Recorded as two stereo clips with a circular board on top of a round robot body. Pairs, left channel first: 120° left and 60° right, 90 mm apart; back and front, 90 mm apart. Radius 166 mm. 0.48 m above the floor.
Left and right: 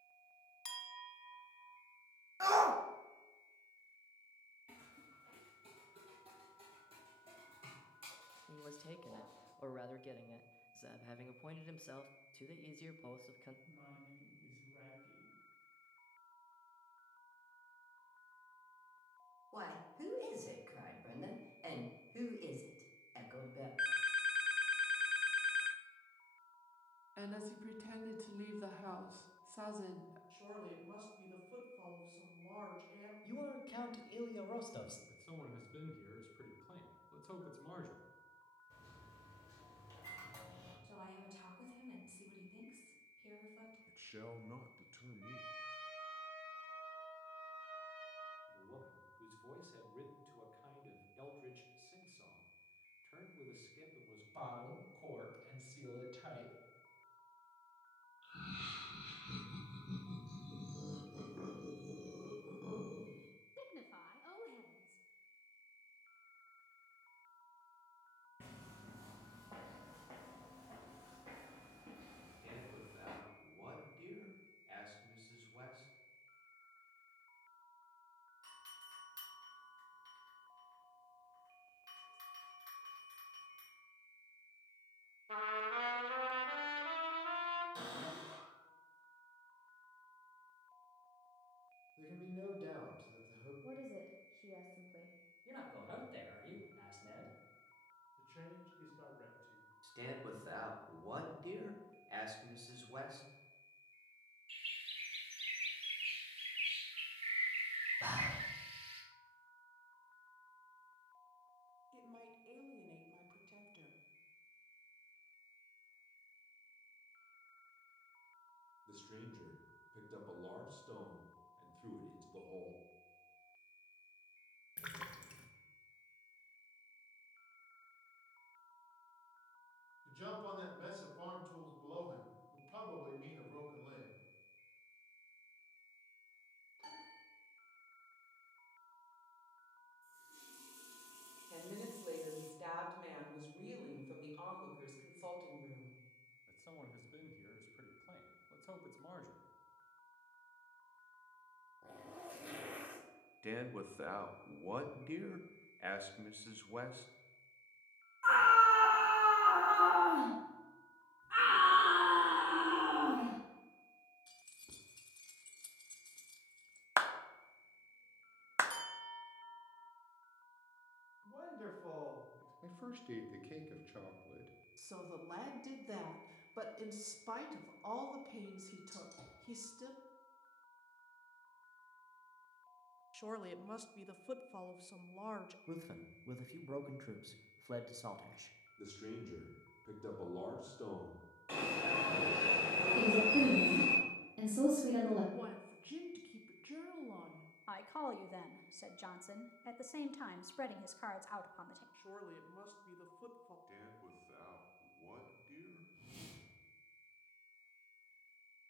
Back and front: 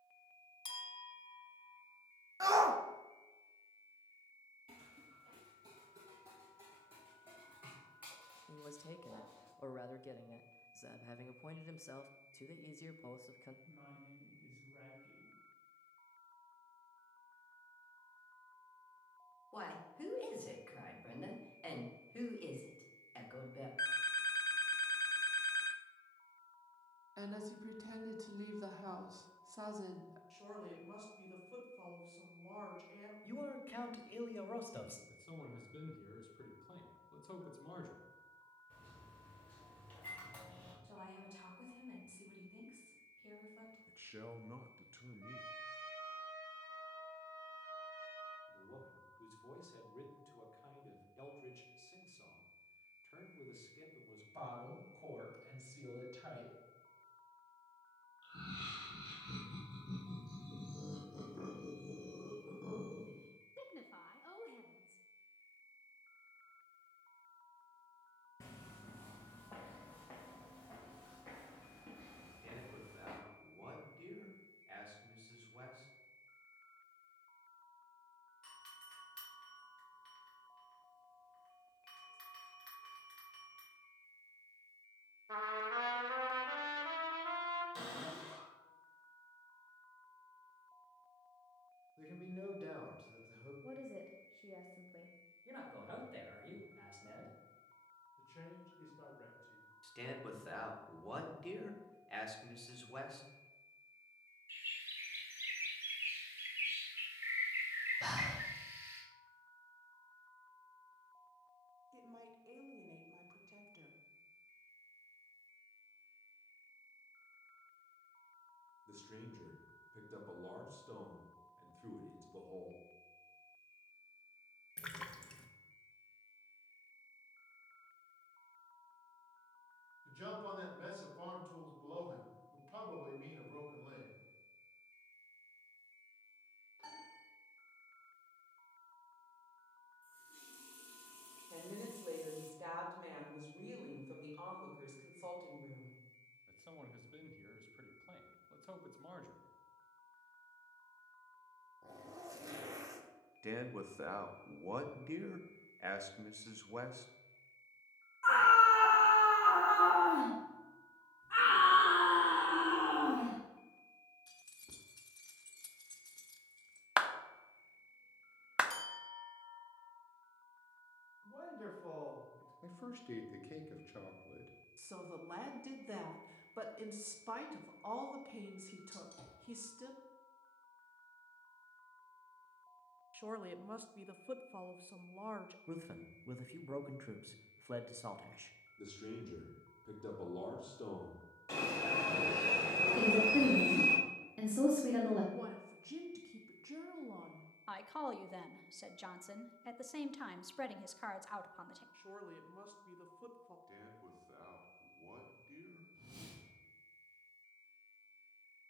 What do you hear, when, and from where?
0.7 s a clink: 160° right, 1.3 m
2.4 s a shout: 25° right, 0.9 m
4.7 s footsteps: 15° left, 0.7 m; by 9.5 s 80° right, 4 m
8.5 s a man speaking: 175° right, 0.8 m
13.7 s a woman speaking: 85° right, 3 m
19.5 s a woman speaking: 110° right, 2 m
23.8 s a phone ringing: 140° right, 0.6 m
27.2 s a woman speaking: 10° right, 1.2 m
30.3 s a woman speaking: 90° right, 3 m
33.2 s a man speaking: 115° left, 1.4 m
35.1 s a man speaking: 160° right, 1.8 m
38.7 s a microwave: 110° right, 3 m
40.8 s a woman speaking: 75° right, 3.5 m
43.9 s a man speaking: 35° right, 0.7 m
45.2 s a trumpet: 55° right, 1.5 m
48.5 s a man speaking: 130° right, 1.9 m
54.3 s a woman speaking: 60° right, 3.5 m
58.2 s laughter: 140° right, 2.5 m
63.6 s a woman speaking: 150° left, 1.1 m
68.4 s footsteps: 125° right, 0.5 m; by 73.2 s 105° right, 3.5 m
72.4 s a man speaking: 70° right, 2.5 m
78.4 s a doorbell: 100° right, 3.5 m
85.3 s a trumpet: 50° right, 1.0 m
87.8 s a cupboard door: 95° right, 3.5 m
92.0 s a man speaking: 80° right, 2.5 m
93.6 s a woman speaking: 85° right, 1.1 m
95.5 s a man speaking: 70° right, 3.5 m
98.2 s a man speaking: 125° right, 2.5 m
99.8 s a man speaking: 95° right, 1.8 m
104.5 s a bird: 70° right, 0.6 m
108.0 s breathing: 90° right, 1.0 m
111.9 s a woman speaking: 45° right, 1.5 m
118.9 s a man speaking: 60° right, 1.9 m
124.8 s a splash: 115° right, 1.2 m
130.1 s a man speaking: 75° right, 3.5 m
136.8 s a piano: 75° right, 4 m
140.0 s a running tap: 110° right, 2 m
141.5 s a woman speaking: 55° right, 3 m
146.5 s a man speaking: 75° left, 1.1 m
151.8 s a zipper: 5° left, 1.3 m
153.4 s a man speaking: 15° right, 0.9 m
158.2 s a scream: 125° right, 1.6 m
164.3 s keys jangling: 145° left, 1.1 m
167.0 s a clap: 70° right, 0.9 m
168.7 s a clink: 95° right, 2 m
171.2 s a man speaking: 115° right, 3.5 m
172.6 s a man speaking: 130° right, 1.3 m
174.8 s a woman speaking: 55° right, 1.3 m
178.9 s a gunshot: 115° right, 1.8 m
183.1 s a woman speaking: 30° left, 0.7 m
185.7 s a man speaking: 45° right, 0.8 m
188.8 s a man speaking: 165° right, 1.2 m
191.5 s an alarm: 125° right, 2 m
193.0 s a woman speaking: 75° right, 1.3 m
195.3 s a woman speaking: 5° right, 0.9 m
197.7 s a woman speaking: 90° left, 0.7 m
201.9 s a woman speaking: 60° left, 0.9 m
203.7 s a man speaking: 15° right, 1.6 m
205.9 s a whoosh: 45° right, 1.7 m